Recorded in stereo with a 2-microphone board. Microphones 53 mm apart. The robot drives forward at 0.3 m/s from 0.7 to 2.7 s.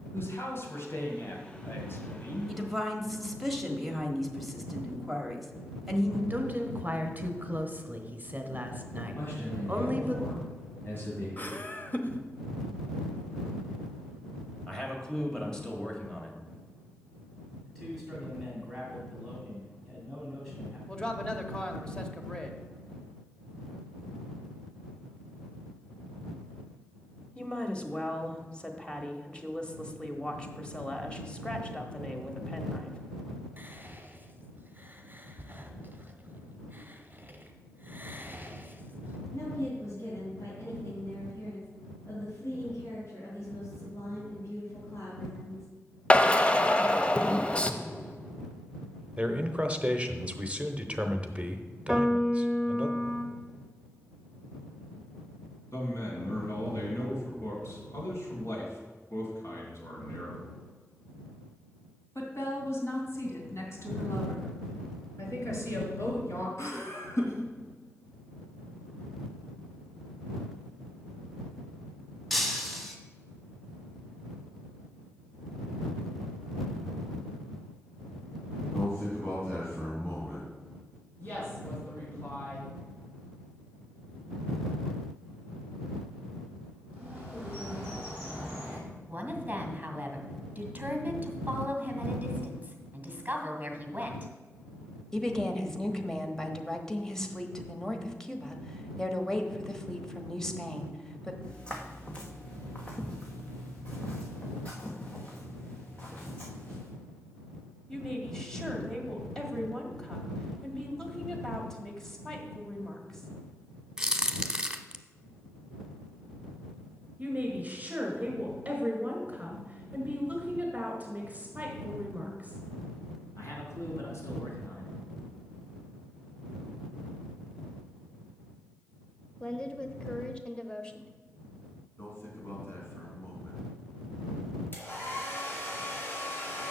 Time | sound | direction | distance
0.1 | a man speaking | 50° left (ahead or behind) | 2 m
2.5 | a woman speaking | centre (ahead or behind) | 1.4 m
6.3 | a woman speaking | 35° right (ahead or behind) | 1.0 m
9.2 | a man speaking | 45° left (ahead or behind) | 2.5 m
11.4 | laughter | 35° left (ahead or behind) | 1.0 m
14.7 | a man speaking | 10° left (ahead or behind) | 2 m
17.6 | a man speaking | centre (ahead or behind) | 2.5 m
20.9 | a man speaking | 15° left (ahead or behind) | 1.0 m
27.4 | a woman speaking | 20° left (ahead or behind) | 1.2 m
33.6 | whispering | 35° right (ahead or behind) | 1.3 m
39.3 | a woman speaking | 60° left (ahead or behind) | 3.5 m
46.1 | a drill | 25° left (ahead or behind) | 0.7 m
49.2 | a man speaking | 25° right (ahead or behind) | 0.9 m
51.9 | a piano | 5° left (ahead or behind) | 1.3 m
55.7 | a man speaking | 65° left (ahead or behind) | 2.5 m
62.1 | a woman speaking | 60° left (ahead or behind) | 2.5 m
65.2 | a woman speaking | 75° left (ahead or behind) | 3.5 m
66.6 | laughter | 65° left (ahead or behind) | 2.5 m
72.3 | breaking glass | centre (ahead or behind) | 1.2 m
78.7 | a man speaking | 20° left (ahead or behind) | 3 m
81.2 | a woman speaking | 35° left (ahead or behind) | 3 m
86.9 | a bird | 15° right (ahead or behind) | 4 m
89.1 | a woman speaking | 30° right (ahead or behind) | 2.0 m
95.1 | a woman speaking | 10° left (ahead or behind) | 1.1 m
101.4 | footsteps | 15° left (ahead or behind) | 1.3 m
107.9 | a woman speaking | 10° left (ahead or behind) | 2.0 m
114.0 | a crack | 10° right (ahead or behind) | 0.7 m
117.2 | a woman speaking | 30° right (ahead or behind) | 1.8 m
123.4 | a man speaking | 65° left (ahead or behind) | 3 m
129.4 | a woman speaking | 15° left (ahead or behind) | 0.8 m
132.0 | a man speaking | 40° left (ahead or behind) | 3.5 m
134.7 | a hair dryer | 40° left (ahead or behind) | 2.5 m